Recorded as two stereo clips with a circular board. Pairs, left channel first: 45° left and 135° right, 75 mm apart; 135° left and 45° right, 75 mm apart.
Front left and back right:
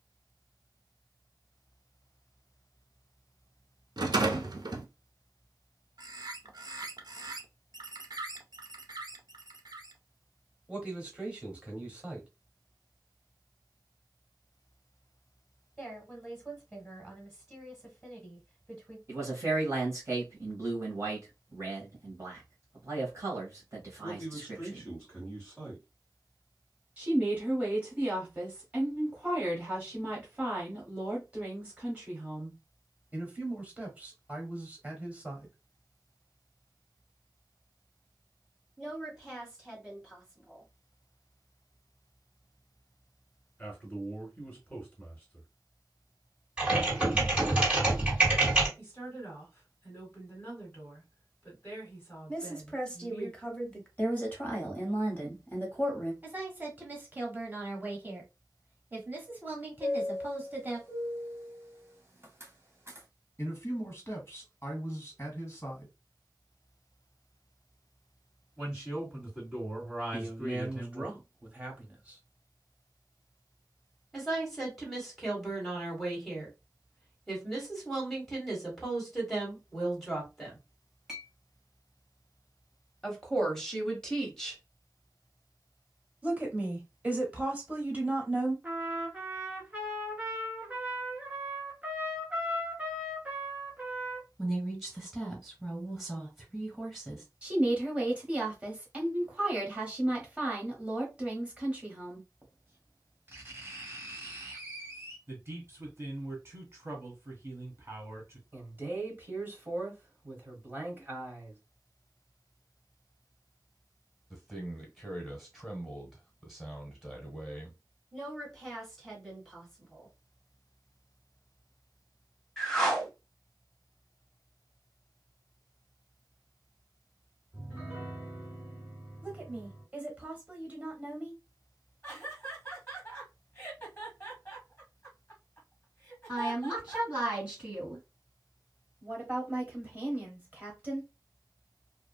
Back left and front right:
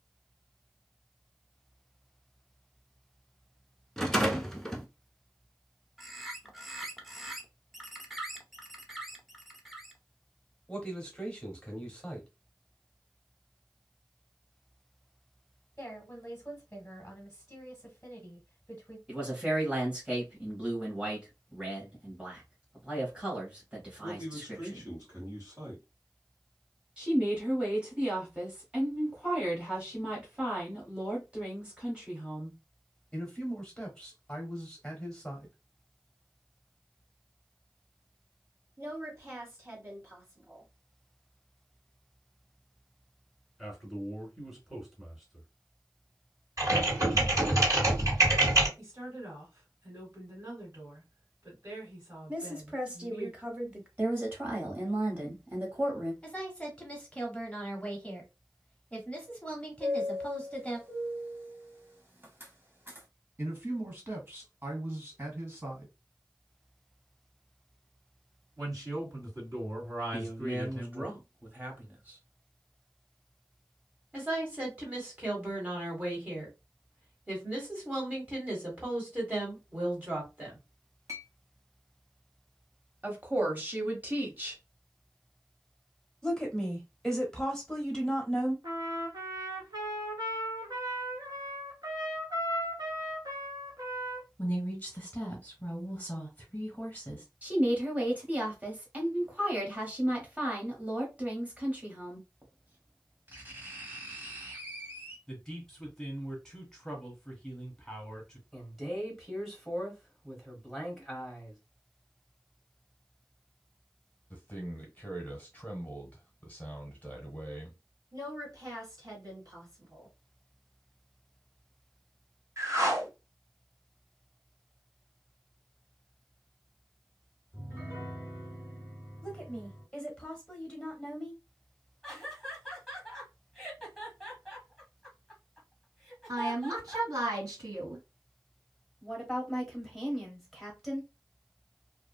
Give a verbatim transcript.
What illustrations can you cite? There, one lays one's finger on a mysterious affinity between... It was a fairy landscape in blue and white, red and black, a play of colors that defies description. What illustrations can you cite? She made her way to the office and inquired how she might find Lord Thring's country home. In a few more steps, I was at his side. No repast had been possible. After the war, he was postmaster. He started off and opened another door, but there he saw Missus Presty recovered the... There was a trial in London, and the courtroom... As I said to Miss Kilburn on our way here, if Missus Wilmington is opposed to them... In a few more steps, I was at his side. When she opened the door, her eyes greeted him drunk with happiness. As I said to Miss Kilburn on our way here, if Missus Wilmington is opposed to them, we'll drop them. Of course, she would teach. Look at me. Is it possible you do not know? When they reached the steps, Raoul saw three horses. She made her way to the office and inquired how she might find Lord Thring's country home. The deeps within were too troubled for healing power to... And day peers forth with her blank eyes. The thing that carried us trembled. The sound died away. No repast had been possible. Look at me. Is it possible you do not know me? I am much obliged to you. What about my companions, Captain?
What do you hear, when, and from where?
4.0 s a rattle: 140° right, 0.5 m
6.0 s a bird: 135° right, 0.6 m
10.7 s a man speaking: 175° right, 1.0 m
15.8 s a woman speaking: 105° left, 1.1 m
19.1 s a man speaking: 115° right, 1.5 m
24.0 s a man speaking: 40° right, 1.6 m
27.0 s a woman speaking: 95° right, 1.2 m
33.1 s a man speaking: 165° right, 1.0 m
38.8 s a woman speaking: 60° right, 1.4 m
43.6 s a man speaking: 35° left, 1.6 m
46.6 s typing on a keyboard: 65° right, 2.5 m
48.8 s a woman speaking: 15° right, 1.6 m
52.3 s a woman speaking: straight ahead, 0.9 m
54.0 s a woman speaking: 5° right, 1.5 m
56.2 s a woman speaking: 170° right, 1.0 m
59.8 s a chime: 95° right, 0.9 m
63.4 s a man speaking: 5° right, 1.8 m
68.6 s a man speaking: 60° right, 2.5 m
70.1 s a man speaking: 85° right, 1.0 m
74.1 s a woman speaking: 35° right, 1.3 m
81.1 s a clink: 55° right, 1.3 m
83.0 s a woman speaking: 30° right, 1.0 m
86.2 s a woman speaking: 160° right, 1.0 m
88.6 s a trumpet: 65° right, 1.0 m
94.4 s a woman speaking: 130° left, 1.4 m
97.4 s a woman speaking: 85° right, 1.1 m
102.4 s writing: 95° right, 1.1 m
105.3 s a man speaking: 150° right, 1.2 m
108.5 s a man speaking: 130° right, 1.3 m
114.3 s a man speaking: 130° left, 1.1 m
118.1 s a woman speaking: 40° right, 1.8 m
122.6 s a whoosh: 35° right, 0.9 m
127.5 s a piano: 60° right, 2.5 m
129.2 s a woman speaking: 170° right, 0.9 m
132.0 s laughter: 35° left, 1.3 m
136.3 s a woman speaking: 65° right, 2.5 m
139.0 s a woman speaking: 135° right, 1.2 m